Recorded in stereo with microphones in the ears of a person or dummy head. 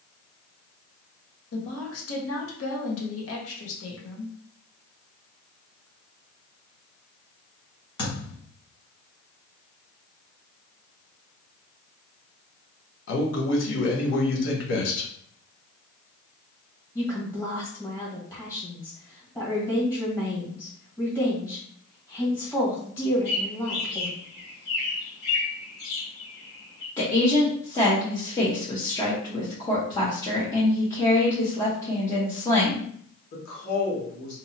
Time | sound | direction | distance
1.5 | a woman speaking | 80° left | 1.1 m
8.0 | a thud | 30° left (ahead or behind) | 1.7 m
13.1 | a man speaking | 70° left (ahead or behind) | 1.0 m
16.9 | a woman speaking | 15° left (ahead or behind) | 1.8 m
23.2 | a bird | 65° left (ahead or behind) | 1.6 m
27.0 | a woman speaking | 20° left (ahead or behind) | 0.9 m
33.3 | a woman speaking | 55° left (ahead or behind) | 1.3 m